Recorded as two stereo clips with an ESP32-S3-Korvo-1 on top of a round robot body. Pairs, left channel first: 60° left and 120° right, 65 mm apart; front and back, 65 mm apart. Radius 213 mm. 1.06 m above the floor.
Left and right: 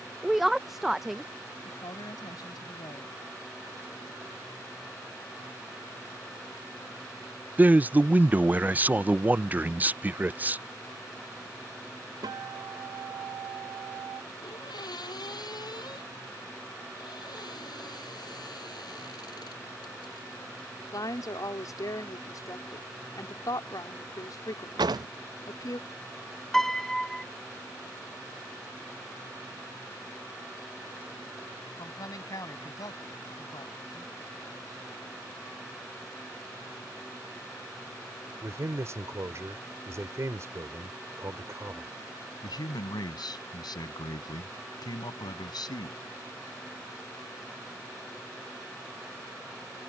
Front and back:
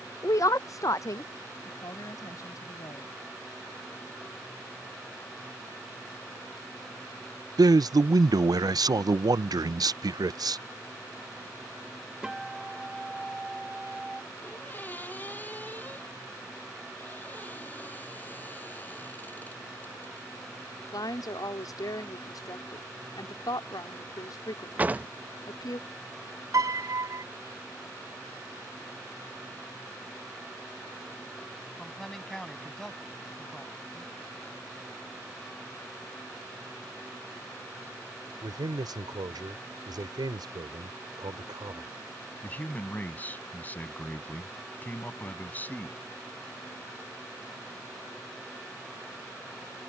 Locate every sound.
0.2 s a woman speaking: 35° right
1.6 s a woman speaking: 35° left
7.6 s a man speaking: 175° left
12.2 s a guitar: 100° right
14.4 s a squeak: 65° left
20.9 s a woman speaking: 30° left
24.8 s a drawer: 110° right
26.5 s a piano: 145° left
31.8 s a man speaking: 85° left
38.4 s a man speaking: 170° right
42.4 s a man speaking: 70° left